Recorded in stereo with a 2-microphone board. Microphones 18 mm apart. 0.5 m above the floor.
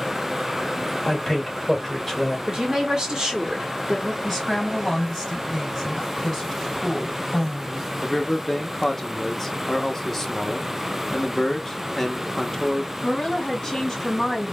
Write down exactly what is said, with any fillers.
I paint portraits when I... But you may rest assured that when we scramble along the steep banks and up closer to the pool, um, the riverbank cottonwoods are also small, and the birch and contour... Marilla had changed her mind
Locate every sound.
1.1 s a man speaking: 5° right (ahead or behind), 2 m
2.5 s a woman speaking: 35° right (ahead or behind), 1.2 m
4.2 s a woman speaking: 15° left (ahead or behind), 3 m
8.0 s a man speaking: 15° left (ahead or behind), 0.8 m
13.0 s a woman speaking: 30° left (ahead or behind), 2.5 m